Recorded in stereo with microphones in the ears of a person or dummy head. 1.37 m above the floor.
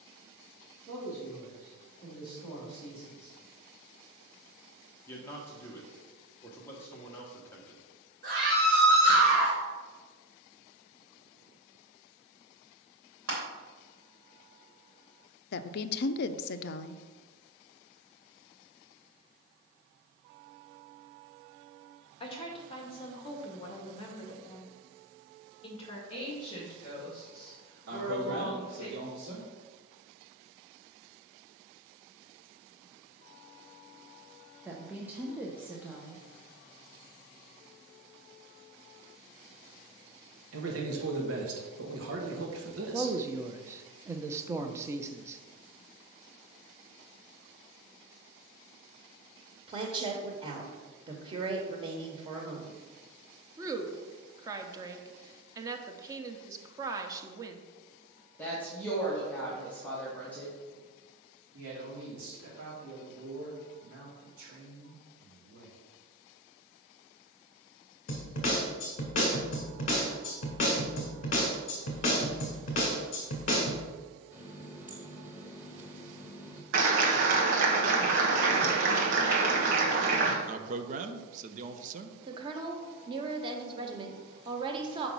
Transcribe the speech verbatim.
What is yours in the storm seasons? Yet not to do it, or to let someone else attempt it. That would be intended, said Dolly. I tried to find some hope in what I remembered at night. In turn, ancient ghosts Our were program, said the officer. That would be intended, said Dolly. Everything is for the best, but we hardly hoped for this. What was yours in the storm seasons? Planchette went out, the curate remaining for a moment. Rude, cried Drake, and at the pain in his cry she winced. That's your lookout, his father grunted. You had only to step out the old door, mount the train, and away. Program, said the officer. The colonel, nearer than his regiment, already saw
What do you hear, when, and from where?
0.9 s a man speaking: 10° left (ahead or behind), 2.5 m; by 3.3 s 35° left (ahead or behind), 3.5 m
5.1 s a man speaking: 15° left (ahead or behind), 1.5 m
8.2 s a scream: 60° right (ahead or behind), 3 m
13.3 s crushing: 65° right (ahead or behind), 3 m
15.5 s a woman speaking: 65° left (ahead or behind), 0.5 m
22.2 s a woman speaking: 30° left (ahead or behind), 1.7 m
26.1 s a woman speaking: 30° left (ahead or behind), 2.5 m
27.9 s a man speaking: 75° right (ahead or behind), 3 m
34.6 s a woman speaking: 5° right (ahead or behind), 0.8 m
40.5 s a man speaking: 75° right (ahead or behind), 1.3 m
42.9 s a man speaking: 15° right (ahead or behind), 0.6 m
49.7 s a woman speaking: 30° right (ahead or behind), 1.2 m
53.6 s a woman speaking: 20° right (ahead or behind), 0.9 m
58.4 s a woman speaking: 10° left (ahead or behind), 1.6 m
61.5 s a man speaking: 60° right (ahead or behind), 2.5 m
68.1 s a snare drum: 45° left (ahead or behind), 1.8 m
74.3 s a running tap: 10° right (ahead or behind), 1.4 m
76.7 s a clap: 60° right (ahead or behind), 1.3 m
80.5 s a man speaking: 45° right (ahead or behind), 0.6 m
82.3 s a woman speaking: 25° right (ahead or behind), 1.2 m